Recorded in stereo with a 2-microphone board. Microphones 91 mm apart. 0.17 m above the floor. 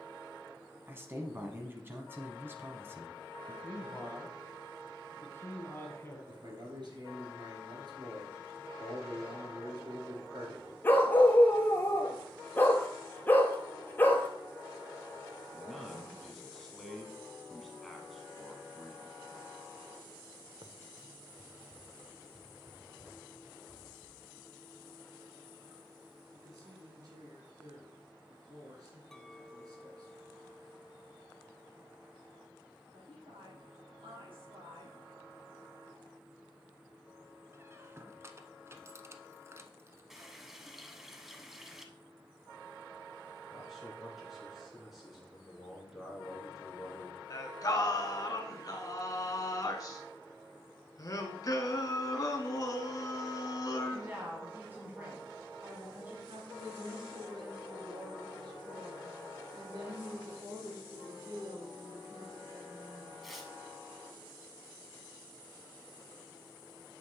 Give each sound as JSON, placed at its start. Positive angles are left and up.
{"t": 0.9, "sound": "a man speaking", "side_deg": -25, "distance_m": 1.1}
{"t": 3.6, "sound": "a man speaking", "side_deg": 30, "distance_m": 1.4}
{"t": 6.3, "sound": "a man speaking", "side_deg": -55, "distance_m": 3.0}
{"t": 10.8, "sound": "a dog barking", "side_deg": 20, "distance_m": 1.0}
{"t": 15.5, "sound": "a man speaking", "side_deg": 0, "distance_m": 1.2}
{"t": 20.6, "sound": "running footsteps", "side_deg": -60, "distance_m": 0.7}
{"t": 26.3, "sound": "a man speaking", "side_deg": -45, "distance_m": 2.0}
{"t": 29.1, "sound": "a clink", "side_deg": 5, "distance_m": 0.8}
{"t": 32.9, "sound": "a woman speaking", "side_deg": -75, "distance_m": 4.5}
{"t": 37.5, "sound": "a squeak", "side_deg": -30, "distance_m": 0.6}
{"t": 40.1, "sound": "a running tap", "side_deg": -5, "distance_m": 0.7}
{"t": 43.5, "sound": "a man speaking", "side_deg": 0, "distance_m": 1.8}
{"t": 47.3, "sound": "singing", "side_deg": 40, "distance_m": 1.0}
{"t": 53.9, "sound": "a woman speaking", "side_deg": -20, "distance_m": 1.7}
{"t": 56.3, "sound": "a woman speaking", "side_deg": -55, "distance_m": 2.5}
{"t": 63.2, "sound": "tearing paper", "side_deg": 0, "distance_m": 1.3}